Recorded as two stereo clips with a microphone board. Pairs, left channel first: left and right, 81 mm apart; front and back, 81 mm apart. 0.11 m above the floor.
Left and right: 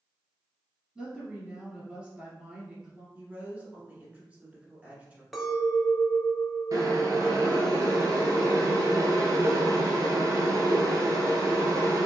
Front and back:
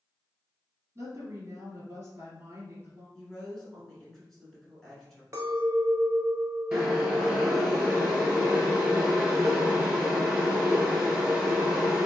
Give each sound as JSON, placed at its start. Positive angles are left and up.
{"t": 0.9, "sound": "a woman speaking", "azimuth_deg": -150, "distance_m": 1.3}
{"t": 3.1, "sound": "a woman speaking", "azimuth_deg": -70, "distance_m": 1.2}
{"t": 5.3, "sound": "a clink", "azimuth_deg": 180, "distance_m": 0.8}
{"t": 6.7, "sound": "boiling", "azimuth_deg": -100, "distance_m": 1.0}